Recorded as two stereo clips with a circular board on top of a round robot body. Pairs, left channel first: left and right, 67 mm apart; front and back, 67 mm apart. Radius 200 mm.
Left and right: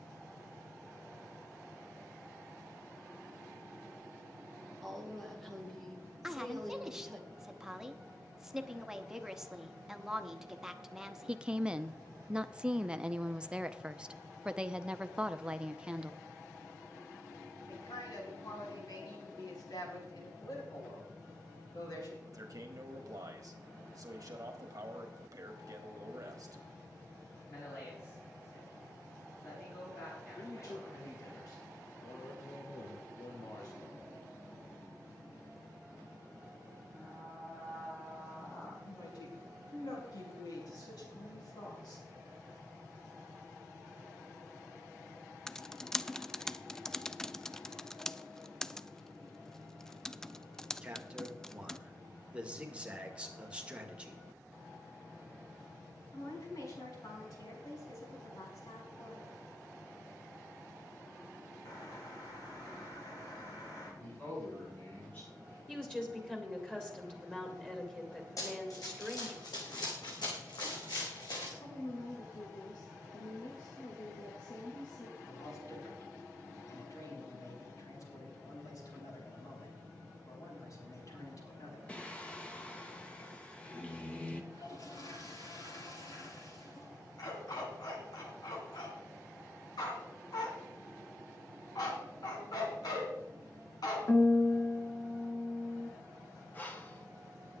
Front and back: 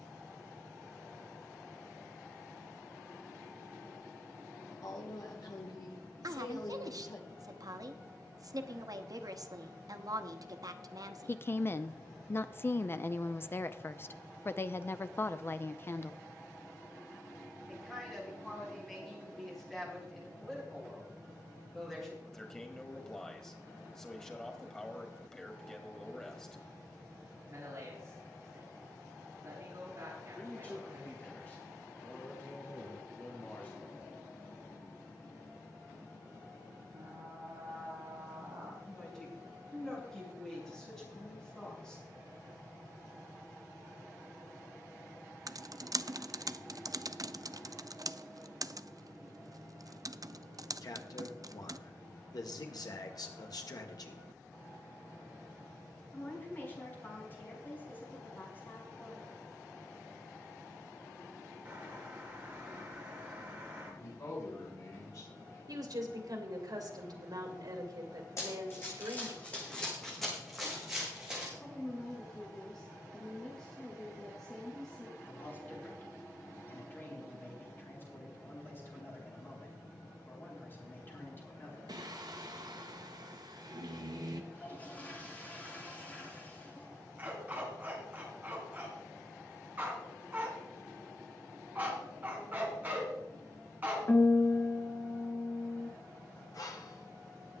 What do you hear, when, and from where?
4.8 s a woman speaking: 5° left, 3 m
6.2 s a woman speaking: 170° right, 1.2 m
11.3 s a woman speaking: 25° right, 0.7 m
17.7 s a man speaking: 90° left, 4.5 m
22.2 s a man speaking: 70° right, 1.8 m
27.5 s a man speaking: 130° left, 5.5 m
30.4 s a man speaking: 65° left, 2 m
36.9 s frying: 160° left, 7.5 m
38.9 s a woman speaking: 80° left, 4.5 m
45.5 s typing on a keyboard: 170° left, 0.5 m
50.8 s a man speaking: 20° right, 2 m
56.1 s a woman speaking: 60° left, 5 m
61.6 s a bird: 110° left, 5.5 m
64.0 s a man speaking: 25° left, 4.5 m
65.7 s a woman speaking: 170° left, 3 m
68.4 s running footsteps: 50° left, 2.5 m; by 71.5 s 100° left, 4 m
71.6 s a woman speaking: 85° left, 2 m
75.2 s a man speaking: 60° left, 5.5 m
81.9 s singing: 160° left, 1.2 m
84.5 s a toilet flushing: 65° left, 6 m
87.2 s a dog barking: 115° left, 3 m
94.1 s a guitar: 50° left, 2 m
96.5 s breathing: 30° left, 1.8 m